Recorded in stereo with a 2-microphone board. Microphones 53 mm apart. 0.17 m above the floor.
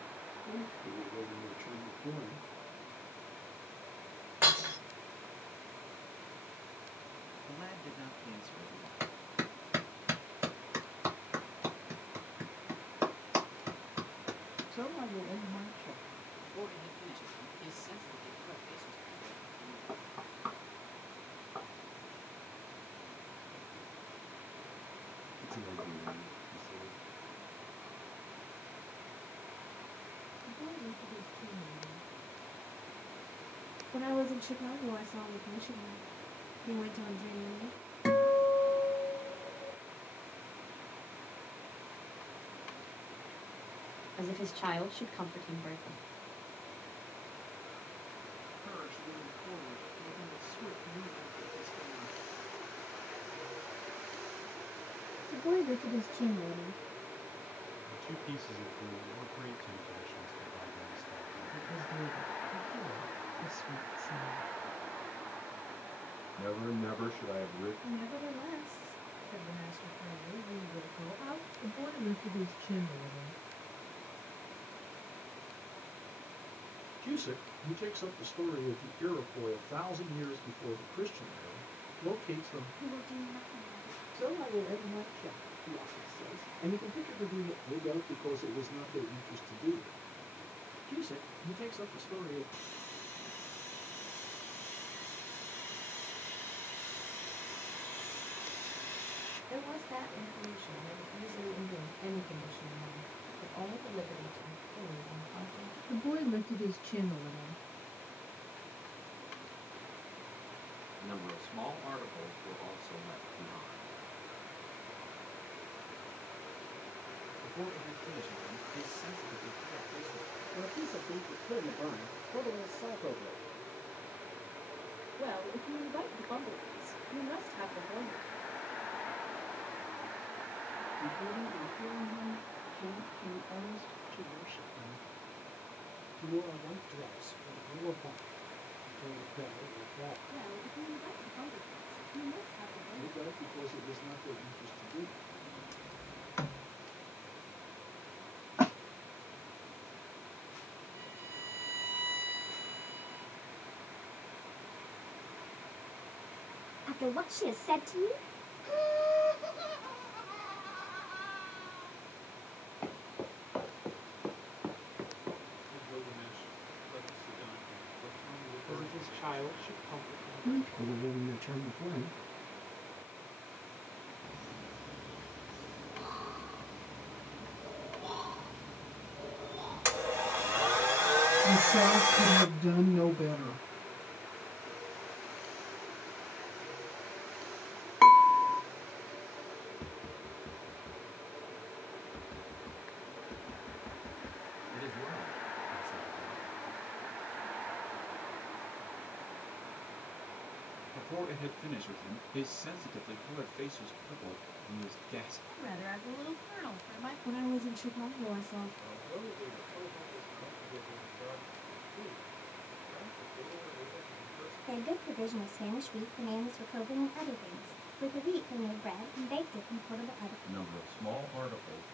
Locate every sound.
0.5 s a man speaking: 30° right (ahead or behind), 1.2 m
4.4 s breaking glass: 45° right (ahead or behind), 1.9 m
7.5 s a man speaking: 10° right (ahead or behind), 1.7 m
9.0 s a clap: 60° right (ahead or behind), 2.0 m
14.7 s a man speaking: 10° right (ahead or behind), 1.0 m
16.4 s a man speaking: centre (ahead or behind), 1.5 m
19.9 s knocking: 20° right (ahead or behind), 1.0 m
25.4 s a man speaking: 55° right (ahead or behind), 2 m
30.4 s a woman speaking: 35° left (ahead or behind), 1.2 m
33.9 s a woman speaking: 30° right (ahead or behind), 2.5 m
38.0 s a guitar: centre (ahead or behind), 1.0 m
44.2 s a woman speaking: 15° left (ahead or behind), 1.0 m
48.6 s a woman speaking: 25° right (ahead or behind), 2 m
55.3 s a woman speaking: 40° right (ahead or behind), 1.9 m
57.9 s a man speaking: 10° left (ahead or behind), 1.4 m
61.5 s a woman speaking: 20° left (ahead or behind), 1.7 m
66.4 s a man speaking: 30° left (ahead or behind), 1.6 m
67.8 s a woman speaking: 25° right (ahead or behind), 2.0 m
71.6 s a woman speaking: 50° right (ahead or behind), 2.5 m
77.0 s a man speaking: 50° right (ahead or behind), 2 m
82.8 s a woman speaking: 15° right (ahead or behind), 1.0 m
84.1 s a man speaking: 45° right (ahead or behind), 1.8 m
87.7 s a man speaking: 55° right (ahead or behind), 1.9 m
90.9 s a man speaking: 25° right (ahead or behind), 1.6 m
92.5 s sawing: 50° left (ahead or behind), 1.1 m
99.5 s a woman speaking: 35° right (ahead or behind), 2.5 m
105.9 s a woman speaking: 35° left (ahead or behind), 1.5 m
111.0 s a man speaking: 10° right (ahead or behind), 1.8 m
117.4 s a man speaking: 20° left (ahead or behind), 1.5 m
120.5 s a man speaking: 50° right (ahead or behind), 1.9 m
125.2 s a woman speaking: 60° right (ahead or behind), 1.9 m
131.0 s a woman speaking: 35° right (ahead or behind), 2 m
136.2 s a man speaking: 20° right (ahead or behind), 1.1 m
140.3 s a woman speaking: 40° right (ahead or behind), 2.5 m
143.0 s a man speaking: 5° left (ahead or behind), 1.6 m
145.3 s a sliding door: 60° left (ahead or behind), 0.5 m
148.6 s a splash: 55° right (ahead or behind), 1.9 m
150.9 s a violin: 50° right (ahead or behind), 2 m
156.9 s a woman speaking: 15° right (ahead or behind), 1.2 m
158.6 s laughter: 5° left (ahead or behind), 1.2 m
162.8 s footsteps: 35° left (ahead or behind), 1.1 m; by 165.6 s 70° right (ahead or behind), 1.0 m
165.7 s a man speaking: 50° right (ahead or behind), 2 m
168.7 s a woman speaking: 20° right (ahead or behind), 1.2 m
170.4 s a man speaking: 55° right (ahead or behind), 2 m
174.2 s laughter: 15° right (ahead or behind), 1.4 m
179.8 s a blender: 45° right (ahead or behind), 2.0 m
181.4 s a woman speaking: 35° right (ahead or behind), 2.5 m
188.0 s dishes clattering: 15° left (ahead or behind), 0.7 m
189.8 s tapping: 35° left (ahead or behind), 0.7 m
194.7 s a man speaking: 40° left (ahead or behind), 1.6 m
200.9 s a man speaking: 20° right (ahead or behind), 1.1 m
205.5 s a woman speaking: 20° left (ahead or behind), 1.2 m
207.2 s a woman speaking: centre (ahead or behind), 1.0 m
208.8 s a man speaking: 55° right (ahead or behind), 2.0 m
214.7 s a woman speaking: 10° right (ahead or behind), 1.2 m
220.4 s a man speaking: 30° right (ahead or behind), 2.5 m